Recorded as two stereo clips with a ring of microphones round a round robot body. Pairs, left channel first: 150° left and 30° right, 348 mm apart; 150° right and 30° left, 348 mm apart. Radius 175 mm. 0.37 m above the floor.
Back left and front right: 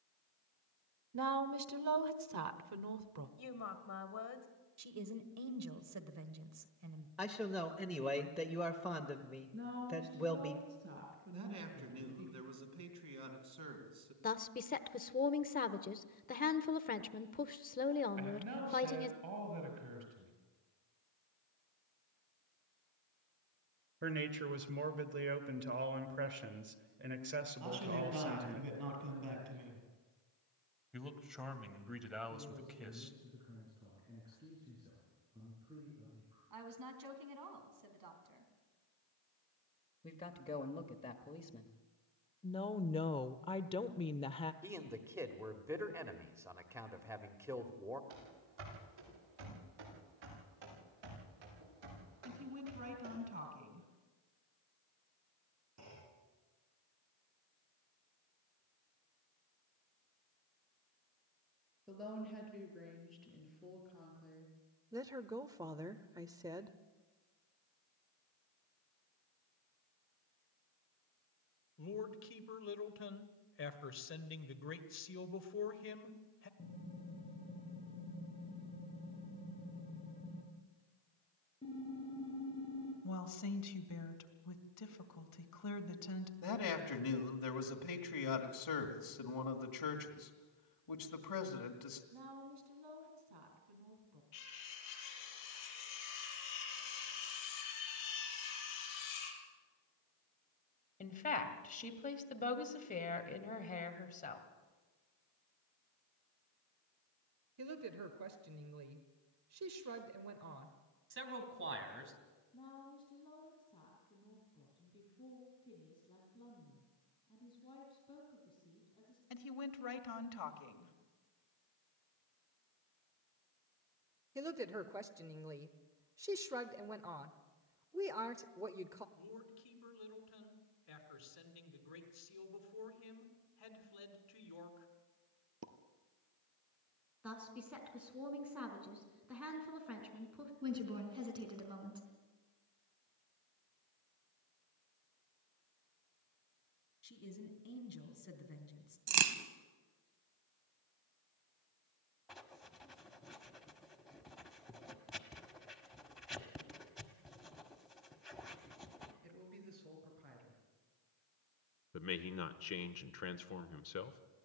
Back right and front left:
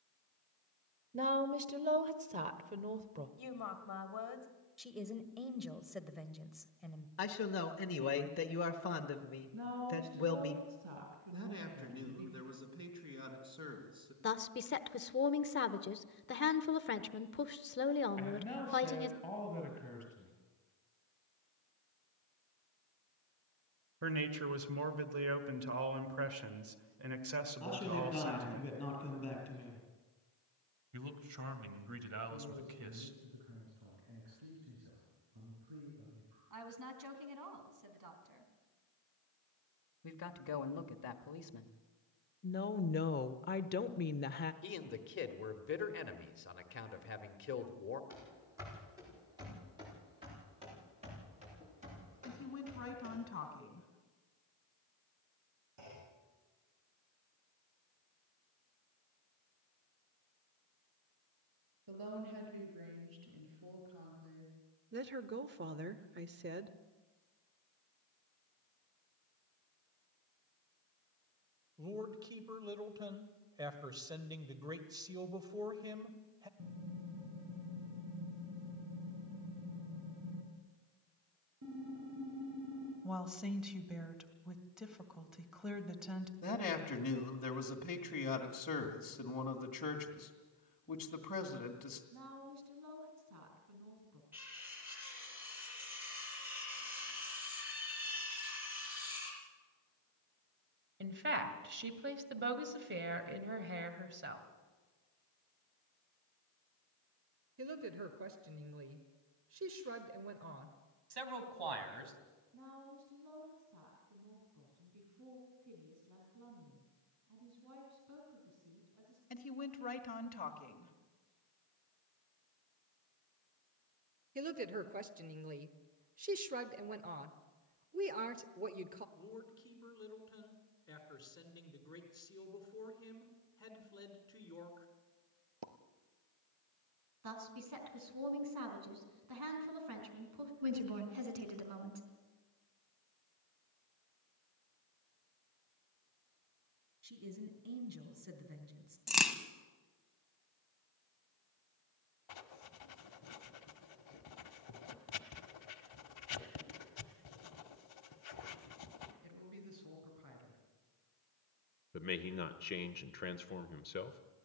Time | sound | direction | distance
1.1 | a woman speaking | 30° right | 1.3 m
3.4 | a woman speaking | 175° right | 1.7 m
4.8 | a woman speaking | 60° right | 1.5 m
7.2 | a man speaking | 115° right | 1.2 m
9.5 | a woman speaking | 30° left | 3.5 m
11.3 | a man speaking | 45° right | 4 m
14.2 | a woman speaking | 170° right | 0.9 m
18.2 | a man speaking | 65° right | 6 m
24.0 | a man speaking | 10° left | 1.8 m
27.6 | a man speaking | 65° right | 7.5 m
30.9 | a man speaking | 60° left | 2.5 m
32.3 | a man speaking | 50° left | 6 m
36.5 | a woman speaking | 5° right | 3 m
40.0 | a man speaking | 140° right | 1.2 m
42.4 | a woman speaking | 155° right | 0.8 m
44.6 | a man speaking | 110° right | 1.8 m
48.1 | running footsteps | 55° right | 9 m
52.2 | a woman speaking | 85° right | 2.5 m
55.8 | a clunk | 20° left | 9 m
61.9 | a woman speaking | 60° left | 6.5 m
64.9 | a woman speaking | 40° left | 0.9 m
71.8 | a man speaking | 105° left | 1.6 m
76.6 | typing on a keyboard | 75° left | 6.5 m
83.0 | a woman speaking | 120° left | 2.5 m
86.4 | a man speaking | 145° left | 1.9 m
92.1 | a woman speaking | 15° right | 4 m
94.3 | cutlery clinking | 115° left | 6.5 m
101.0 | a woman speaking | 85° left | 2 m
107.6 | a woman speaking | 10° right | 1.2 m
111.1 | a man speaking | 25° left | 3.5 m
112.5 | a woman speaking | 75° left | 4.5 m
119.3 | a woman speaking | 145° left | 1.8 m
124.3 | a woman speaking | 40° left | 1.0 m
129.2 | a man speaking | 130° left | 3.5 m
135.6 | a pop | 20° left | 1.2 m
137.2 | a woman speaking | 55° left | 4.5 m
140.6 | a woman speaking | 45° left | 4 m
147.0 | a woman speaking | 90° left | 3.5 m
149.1 | a crack | 60° right | 1.3 m
152.3 | writing | 120° right | 1.3 m
159.2 | a man speaking | 10° right | 6.5 m
161.9 | a man speaking | 165° left | 1.0 m